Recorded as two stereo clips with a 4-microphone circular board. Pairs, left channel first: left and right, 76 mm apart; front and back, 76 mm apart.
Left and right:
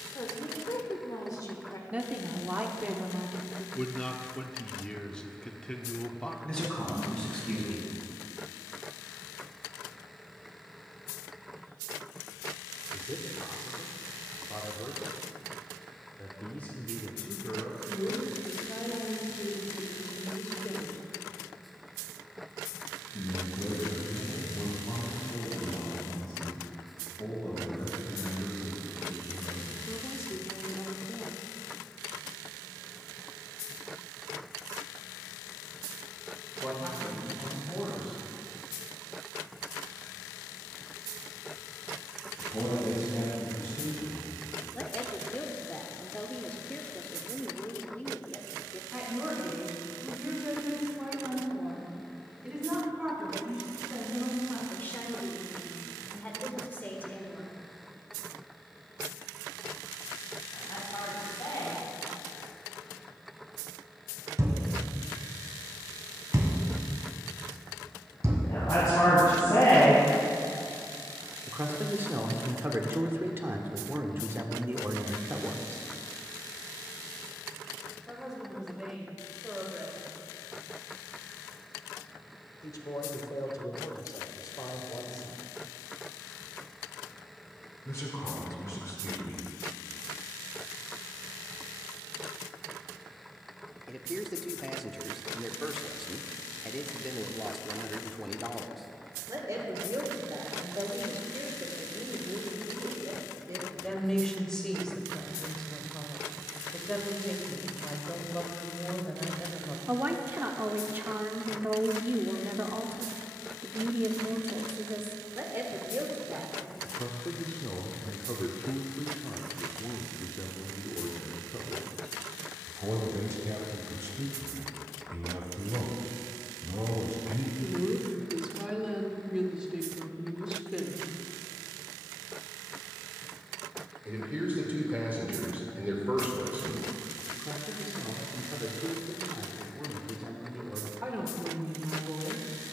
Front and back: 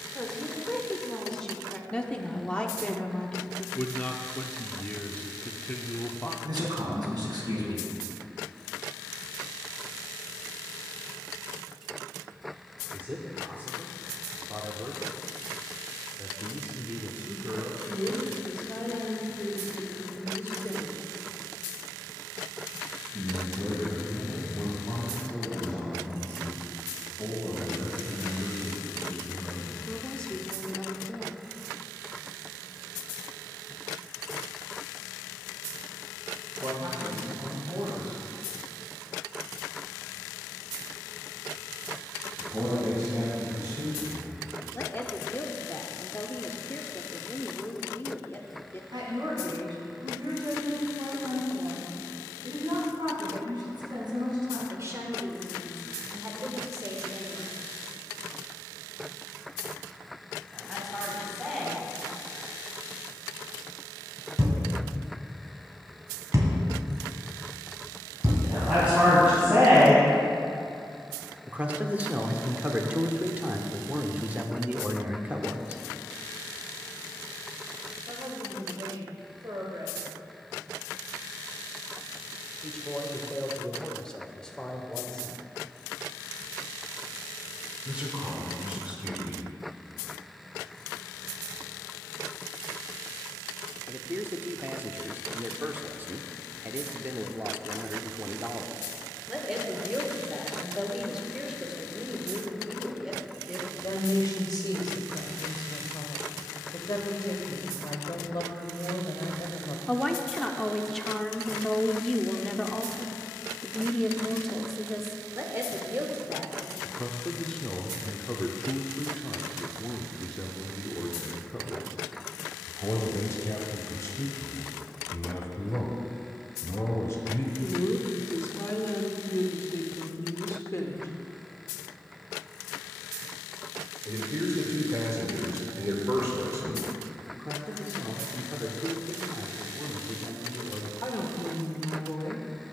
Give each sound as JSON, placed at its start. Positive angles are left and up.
{"t": 0.1, "sound": "a woman speaking", "azimuth_deg": 80, "distance_m": 1.2}
{"t": 1.9, "sound": "a woman speaking", "azimuth_deg": -55, "distance_m": 0.8}
{"t": 3.8, "sound": "a man speaking", "azimuth_deg": 25, "distance_m": 0.8}
{"t": 6.5, "sound": "a man speaking", "azimuth_deg": 165, "distance_m": 3.5}
{"t": 12.9, "sound": "a man speaking", "azimuth_deg": 140, "distance_m": 1.1}
{"t": 17.8, "sound": "a woman speaking", "azimuth_deg": 45, "distance_m": 2.5}
{"t": 23.1, "sound": "a man speaking", "azimuth_deg": 70, "distance_m": 3.0}
{"t": 29.9, "sound": "a woman speaking", "azimuth_deg": 70, "distance_m": 0.9}
{"t": 36.6, "sound": "a man speaking", "azimuth_deg": 175, "distance_m": 4.0}
{"t": 42.4, "sound": "a man speaking", "azimuth_deg": 125, "distance_m": 4.0}
{"t": 44.8, "sound": "a woman speaking", "azimuth_deg": 30, "distance_m": 0.8}
{"t": 48.9, "sound": "a woman speaking", "azimuth_deg": -170, "distance_m": 4.0}
{"t": 54.7, "sound": "a woman speaking", "azimuth_deg": 145, "distance_m": 1.8}
{"t": 60.5, "sound": "a woman speaking", "azimuth_deg": 90, "distance_m": 3.5}
{"t": 64.4, "sound": "a thud", "azimuth_deg": -135, "distance_m": 1.7}
{"t": 68.5, "sound": "a woman speaking", "azimuth_deg": 110, "distance_m": 3.5}
{"t": 71.5, "sound": "a man speaking", "azimuth_deg": -125, "distance_m": 1.2}
{"t": 78.1, "sound": "a woman speaking", "azimuth_deg": -170, "distance_m": 1.8}
{"t": 82.6, "sound": "a man speaking", "azimuth_deg": 80, "distance_m": 1.3}
{"t": 87.8, "sound": "a man speaking", "azimuth_deg": 115, "distance_m": 1.7}
{"t": 93.9, "sound": "a man speaking", "azimuth_deg": 180, "distance_m": 0.7}
{"t": 99.3, "sound": "a woman speaking", "azimuth_deg": -100, "distance_m": 1.8}
{"t": 103.8, "sound": "a woman speaking", "azimuth_deg": 10, "distance_m": 1.7}
{"t": 109.9, "sound": "a woman speaking", "azimuth_deg": -85, "distance_m": 0.8}
{"t": 115.3, "sound": "a woman speaking", "azimuth_deg": -140, "distance_m": 1.4}
{"t": 116.8, "sound": "a man speaking", "azimuth_deg": 70, "distance_m": 0.8}
{"t": 122.7, "sound": "a man speaking", "azimuth_deg": -45, "distance_m": 1.8}
{"t": 127.6, "sound": "a woman speaking", "azimuth_deg": -15, "distance_m": 1.3}
{"t": 134.1, "sound": "a man speaking", "azimuth_deg": -150, "distance_m": 1.8}
{"t": 137.3, "sound": "a man speaking", "azimuth_deg": -160, "distance_m": 1.3}
{"t": 141.0, "sound": "a woman speaking", "azimuth_deg": -40, "distance_m": 1.2}